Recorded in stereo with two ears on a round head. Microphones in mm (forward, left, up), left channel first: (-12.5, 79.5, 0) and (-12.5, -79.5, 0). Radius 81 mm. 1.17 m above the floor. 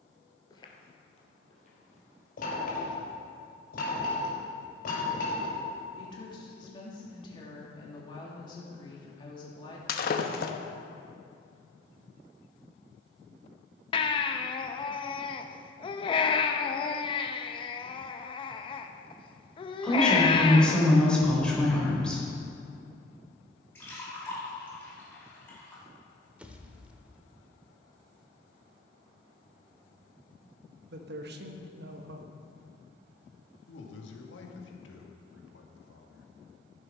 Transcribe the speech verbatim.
Betwixt suspense and terror and the wildness of grief, I was obliged to stop. Puncture hired someone else called Troy Harms. But there seemed no hope. You will lose your life if you do, replied the father.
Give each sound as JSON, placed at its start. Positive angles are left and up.
{"t": 0.5, "sound": "footsteps", "side_deg": 20, "distance_m": 1.5}
{"t": 2.4, "sound": "knocking", "side_deg": 55, "distance_m": 4.0}
{"t": 6.0, "sound": "a woman speaking", "side_deg": 25, "distance_m": 2.5}
{"t": 9.9, "sound": "breaking glass", "side_deg": 60, "distance_m": 1.0}
{"t": 13.9, "sound": "a baby crying", "side_deg": 30, "distance_m": 0.8}
{"t": 19.8, "sound": "a woman speaking", "side_deg": 5, "distance_m": 4.0}
{"t": 23.8, "sound": "a splash", "side_deg": 10, "distance_m": 5.5}
{"t": 26.4, "sound": "a pop", "side_deg": -10, "distance_m": 0.9}
{"t": 30.9, "sound": "a man speaking", "side_deg": -65, "distance_m": 1.2}
{"t": 33.7, "sound": "a man speaking", "side_deg": 70, "distance_m": 1.8}